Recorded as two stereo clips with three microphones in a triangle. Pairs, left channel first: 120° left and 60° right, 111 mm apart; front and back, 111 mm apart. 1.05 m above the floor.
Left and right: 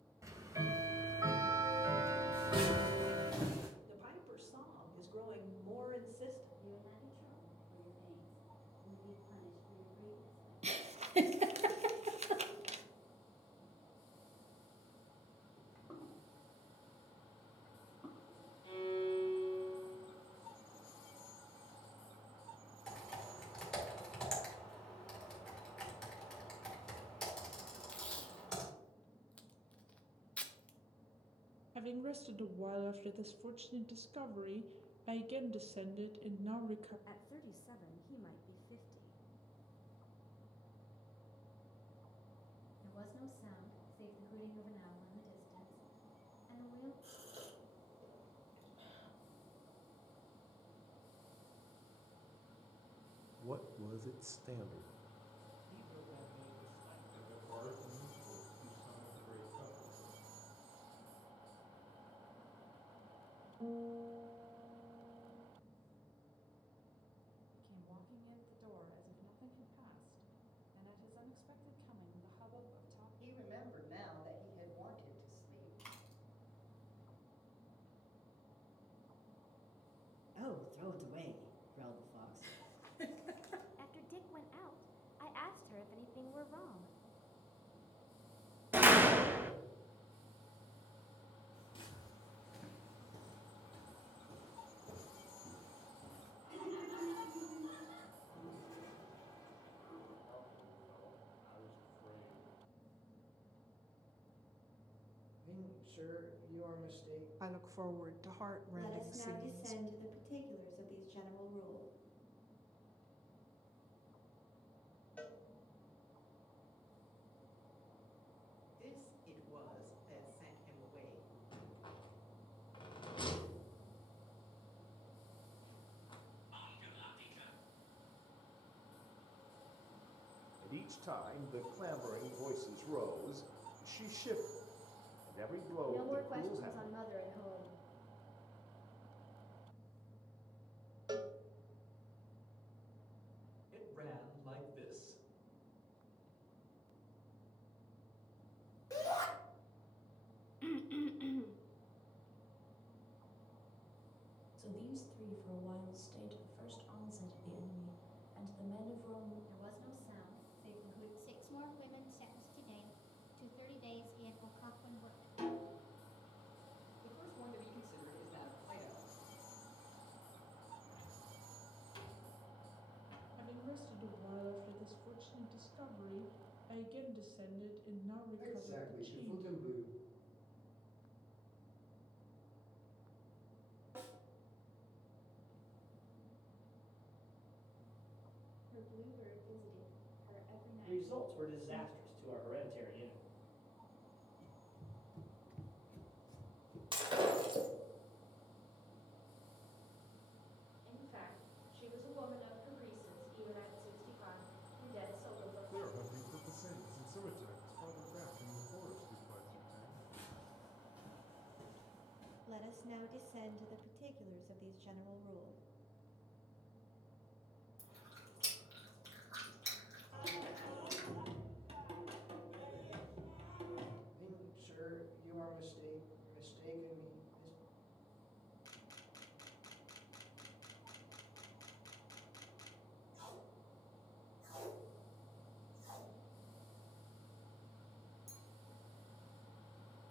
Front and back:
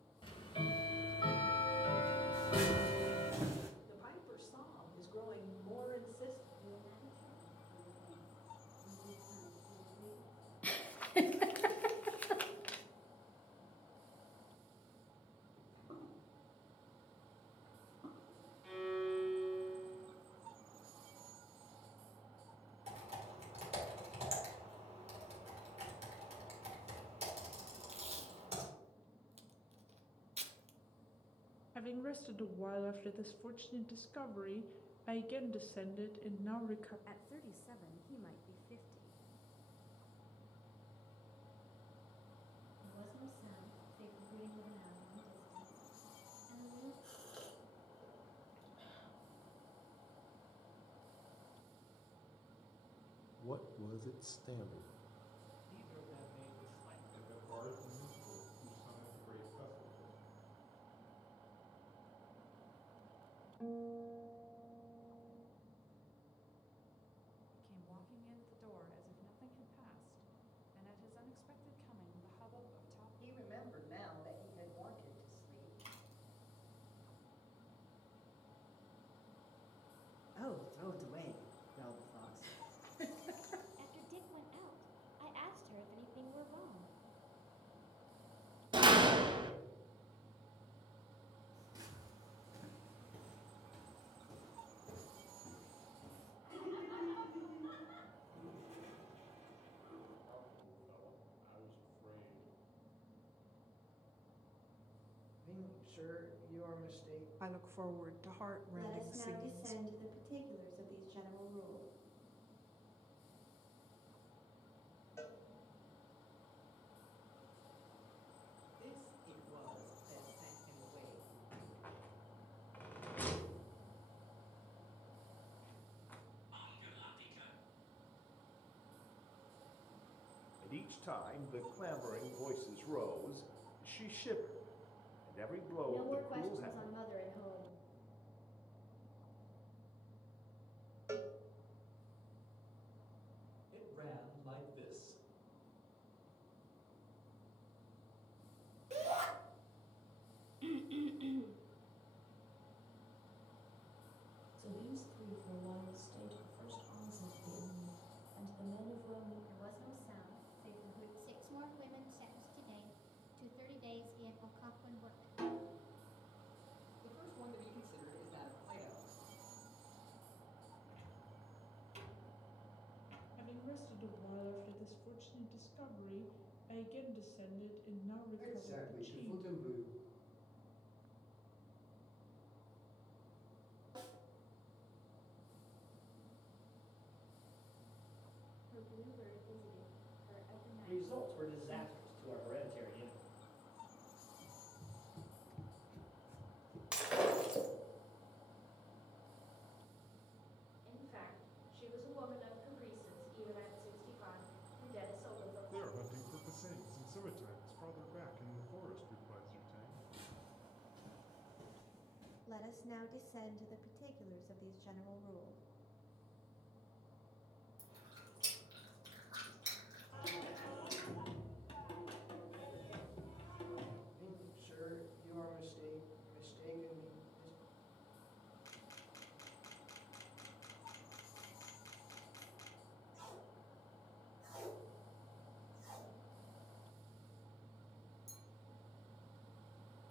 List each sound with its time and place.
0.2 s ticking: 10° right, 1.1 m
2.3 s footsteps: 100° right, 3 m; by 3.7 s 125° right, 2.5 m
3.9 s a woman speaking: 50° right, 1.7 m
6.6 s a woman speaking: 120° right, 3 m
10.6 s a giggle: 75° right, 0.6 m
15.6 s footsteps: 145° right, 3.5 m; by 18.5 s 130° right, 1.4 m
18.6 s a violin: 90° left, 0.9 m
22.9 s typing on a keyboard: 155° right, 2.5 m
27.9 s tape being pulled: 160° right, 0.7 m
31.8 s a woman speaking: 75° right, 0.6 m
37.1 s a woman speaking: 70° left, 0.5 m
42.8 s a woman speaking: 175° right, 1.8 m
47.0 s a gasp: 80° right, 1.8 m
53.4 s a man speaking: 10° right, 0.5 m
55.7 s a man speaking: 90° right, 1.5 m
57.1 s a man speaking: 115° right, 3.5 m
63.6 s a guitar: 95° right, 0.9 m
67.5 s a woman speaking: 90° right, 1.0 m
73.2 s a woman speaking: 75° right, 3 m
75.8 s a dropped coin: 155° right, 2.5 m
80.3 s a man speaking: 60° right, 1.0 m
82.4 s a giggle: 60° left, 0.9 m
83.8 s a woman speaking: 165° right, 0.6 m
88.7 s a door slam: 135° right, 0.6 m
91.5 s footsteps: 130° left, 1.6 m; by 96.3 s 85° right, 5.5 m
96.5 s laughter: 70° right, 3 m
98.2 s a toilet flushing: straight behind, 1.6 m
100.3 s a man speaking: 155° left, 2 m
105.4 s a man speaking: 100° right, 2.0 m
107.4 s a woman speaking: 115° right, 0.6 m
108.8 s a woman speaking: 130° left, 2.5 m
115.2 s a cowbell: 50° left, 0.8 m
118.8 s a woman speaking: 135° right, 3.5 m
121.5 s a rattle: 75° left, 0.8 m
126.5 s whispering: 140° left, 3 m
130.6 s a man speaking: 55° right, 0.8 m
135.9 s a woman speaking: straight ahead, 1.1 m
141.1 s a cowbell: 115° right, 0.5 m
143.7 s a man speaking: 140° right, 3.5 m
148.9 s a shout: straight behind, 2 m
150.6 s throat clearing: 165° right, 0.6 m
154.6 s a woman speaking: 150° right, 3 m
159.5 s a woman speaking: 75° right, 3 m
161.2 s a woman speaking: 145° left, 0.9 m
165.4 s a snare drum: 80° right, 3 m
167.0 s a man speaking: 140° left, 1.5 m
170.9 s a cupboard door: 170° left, 1.6 m
173.4 s a woman speaking: 15° right, 1.4 m
178.4 s a man speaking: 90° right, 3 m
183.9 s a snare drum: 130° right, 1.6 m
188.7 s a woman speaking: 70° right, 2 m
190.8 s a man speaking: 80° right, 3.5 m
194.4 s running footsteps: 60° right, 1.7 m; by 196.8 s 120° left, 1.5 m
196.9 s breaking glass: 100° right, 1.3 m
200.8 s a woman speaking: 90° right, 4 m
205.7 s a man speaking: 75° left, 0.7 m
209.9 s footsteps: 175° left, 1.6 m; by 212.4 s 120° right, 4 m
212.5 s a woman speaking: 60° right, 0.9 m
217.8 s chewing: 125° right, 3 m
220.1 s singing: 35° right, 1.2 m
224.1 s a man speaking: 110° right, 3 m
228.7 s a camera shutter: 65° left, 0.7 m
233.1 s tape being pulled: 100° right, 3 m
238.3 s a clink: 120° right, 3 m